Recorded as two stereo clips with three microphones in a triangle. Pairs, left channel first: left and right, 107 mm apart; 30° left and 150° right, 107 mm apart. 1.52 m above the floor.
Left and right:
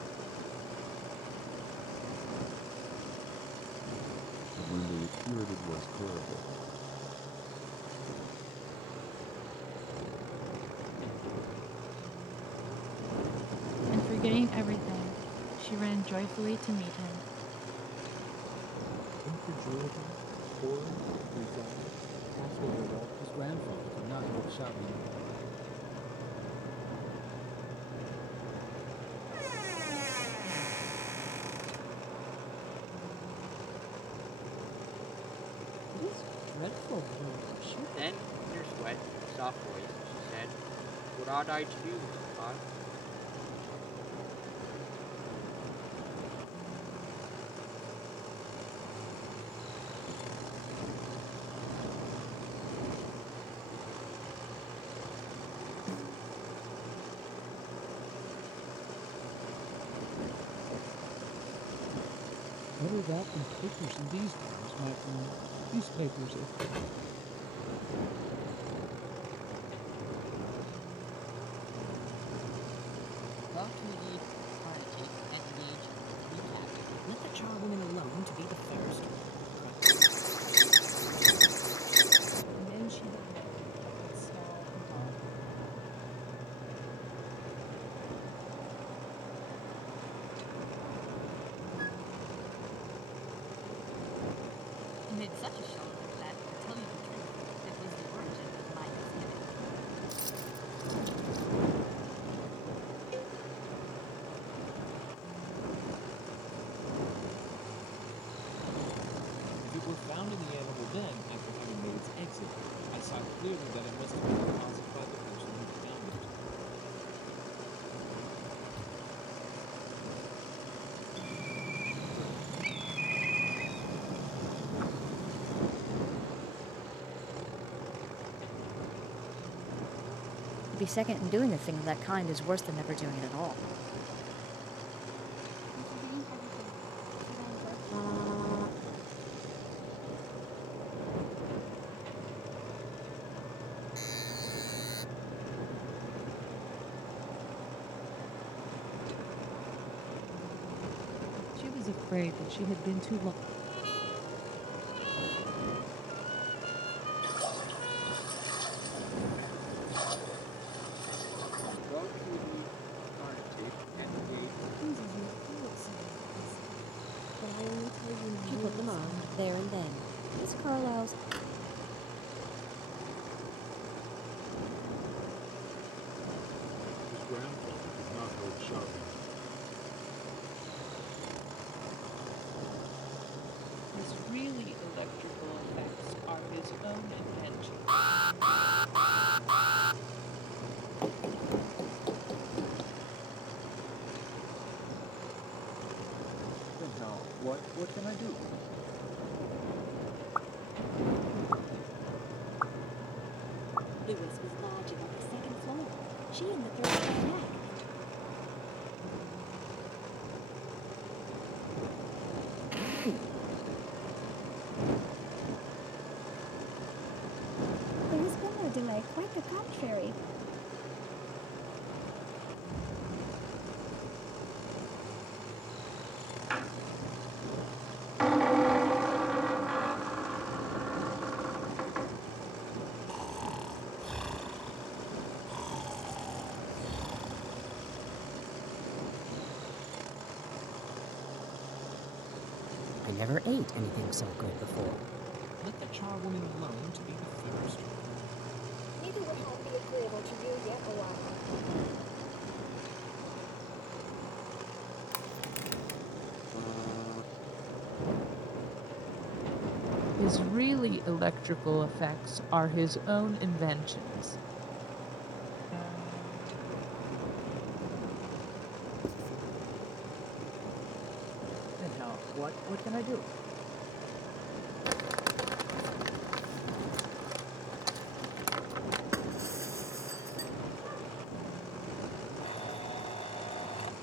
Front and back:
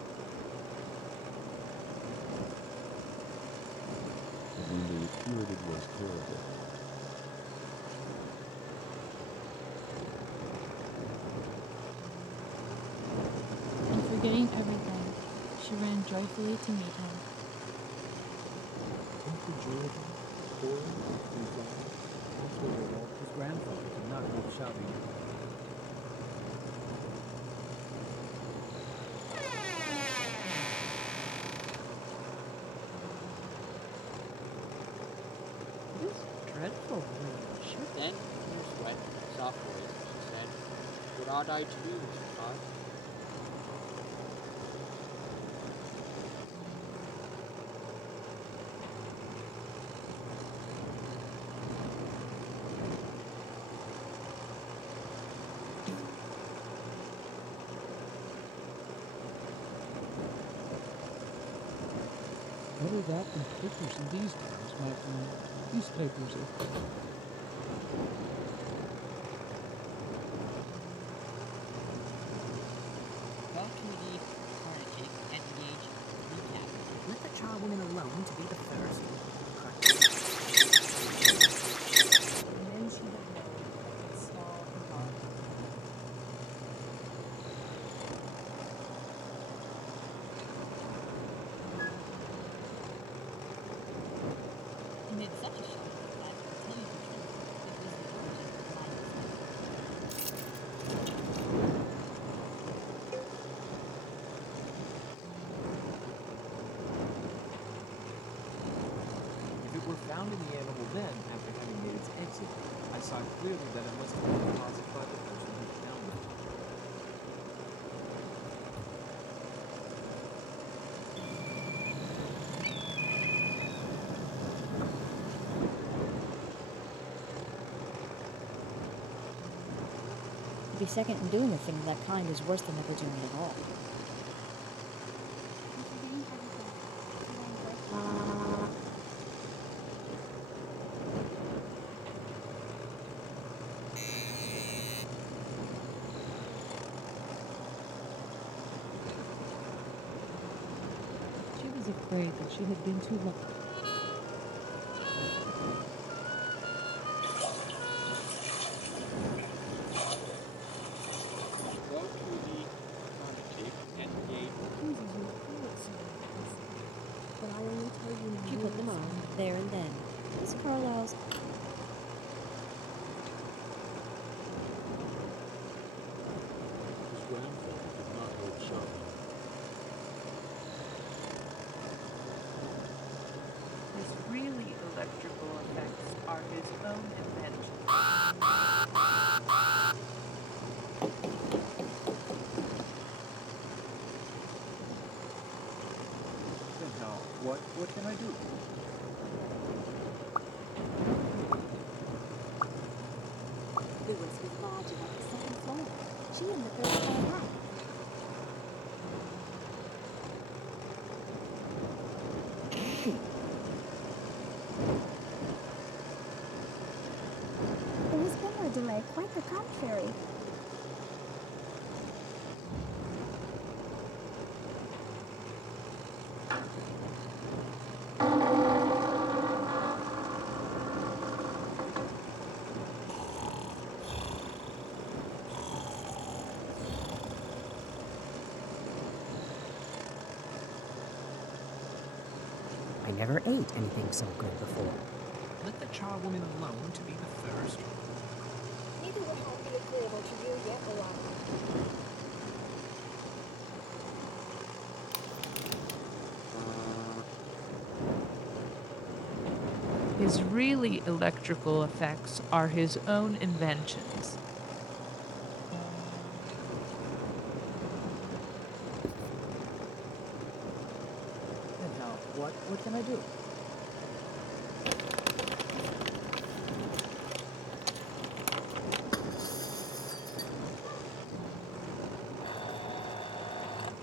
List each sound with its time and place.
4.6 s a man speaking: 45° left
13.9 s a woman speaking: 170° left
19.2 s a man speaking: 145° right
23.2 s a man speaking: 140° left
29.3 s a squeak: 45° right
35.9 s a woman speaking: 130° left
38.0 s a man speaking: 10° right
55.9 s a snare drum: 155° right
62.8 s a woman speaking: 115° right
66.6 s a thud: 175° left
73.5 s a man speaking: 45° left
77.1 s a man speaking: 90° left
79.8 s an alarm: 115° left
82.5 s a woman speaking: 95° left
85.0 s breathing: 65° left
91.8 s a flute: 35° right
95.1 s a woman speaking: 5° left
100.1 s keys jangling: 140° right
103.1 s a cowbell: 85° right
109.7 s a man speaking: 90° left
116.1 s a cupboard door: 45° right
121.2 s a bird: 5° right
130.7 s a woman speaking: 175° right
135.8 s a woman speaking: 30° right
137.9 s typing on a keyboard: 135° left
144.0 s a buzzer: 35° left
151.6 s a woman speaking: straight behind
153.4 s a trumpet: 70° left
157.2 s a splash: 45° left
161.9 s a man speaking: 35° left
164.6 s a woman speaking: 75° left
168.5 s a woman speaking: 130° right
171.3 s a drawer: 5° right
177.1 s a man speaking: 170° left
183.9 s a woman speaking: 100° left
187.9 s an alarm: 120° right
191.0 s running footsteps: 150° left; by 192.9 s 80° left
196.8 s a man speaking: 140° left
200.3 s a pop: 20° left
204.1 s a woman speaking: 90° left
206.8 s a gunshot: 5° right
212.7 s a drill: 165° right
218.1 s a woman speaking: 95° right
222.7 s an explosion: 135° right
226.5 s a squeak: 170° right
233.1 s snoring: 5° left
243.0 s a woman speaking: 35° right
245.6 s a man speaking: 60° right
248.9 s a woman speaking: 60° left
255.1 s crushing: 25° left
256.5 s typing on a keyboard: 65° left
260.2 s a woman speaking: 55° right
265.7 s a piano: 10° left
269.0 s writing: 90° right
271.8 s a man speaking: 25° right
274.9 s crumpling: 145° right
279.1 s breaking glass: 25° right
282.4 s a blender: 65° left